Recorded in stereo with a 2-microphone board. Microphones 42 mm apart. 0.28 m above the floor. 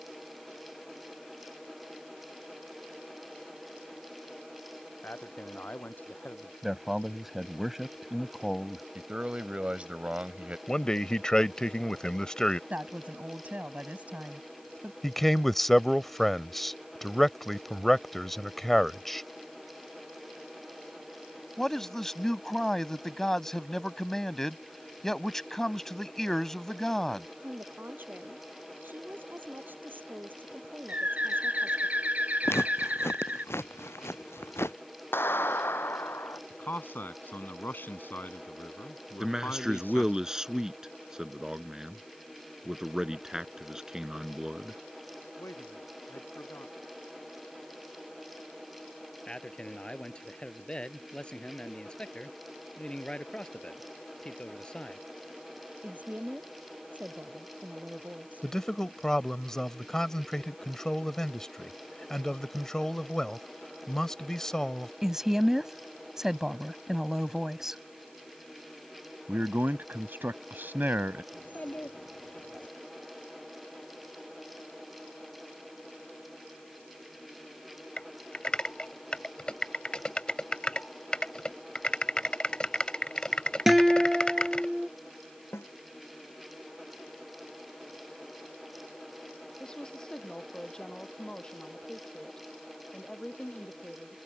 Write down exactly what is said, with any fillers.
Atherton and I went to the head of the... Their families had worshipped in the cold. He thoroughly realized the wrong he had... One day he tried taking with him the stereo... That was an old tale by this time. But... He came with several friends, directly from Rector's in a carriage. What is this new cry that the gods have never commanded, yet which comes to the ears of the god? On the contrary, she was as much disposed to complain of it as her husband. Cossacks on the Russian side of the river... The master's will is sweet, said the dog man, with a ready tact of his canine blood. Wait a minute, I'd forgotten. Atherton and I went to the head of the bed, Lessingham and the inspector, leaning right across the bed, peeped over the side. Is he a myth? Said Barbara in a low voice. The difficult problems of the concentrated control of industry and of the control of wealth must be solved. Is he a myth? Said Barbara in a low voice. We are going to construct a snare. This was the signal for a general commotion on the Patriot, and everything indicated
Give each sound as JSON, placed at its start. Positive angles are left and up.
{"t": 5.0, "sound": "a man speaking", "side_deg": 45}
{"t": 6.6, "sound": "a man speaking", "side_deg": -5}
{"t": 8.9, "sound": "a man speaking", "side_deg": -30}
{"t": 10.7, "sound": "a man speaking", "side_deg": 20}
{"t": 12.7, "sound": "a woman speaking", "side_deg": -35}
{"t": 15.0, "sound": "a man speaking", "side_deg": 5}
{"t": 21.6, "sound": "a man speaking", "side_deg": 10}
{"t": 27.4, "sound": "a woman speaking", "side_deg": -50}
{"t": 30.9, "sound": "a bird", "side_deg": -40}
{"t": 32.5, "sound": "footsteps", "side_deg": 85}
{"t": 35.1, "sound": "a clap", "side_deg": 60}
{"t": 36.5, "sound": "a man speaking", "side_deg": 55}
{"t": 39.2, "sound": "a man speaking", "side_deg": -15}
{"t": 45.4, "sound": "a man speaking", "side_deg": 85}
{"t": 49.3, "sound": "a man speaking", "side_deg": 25}
{"t": 55.8, "sound": "a woman speaking", "side_deg": -40}
{"t": 58.4, "sound": "a man speaking", "side_deg": 15}
{"t": 65.0, "sound": "a woman speaking", "side_deg": -10}
{"t": 69.3, "sound": "a man speaking", "side_deg": -50}
{"t": 71.3, "sound": "a child speaking", "side_deg": 45}
{"t": 78.0, "sound": "typing on a keyboard", "side_deg": 25}
{"t": 83.7, "sound": "a guitar", "side_deg": -5}
{"t": 85.5, "sound": "a snare drum", "side_deg": 75}
{"t": 89.6, "sound": "a woman speaking", "side_deg": 20}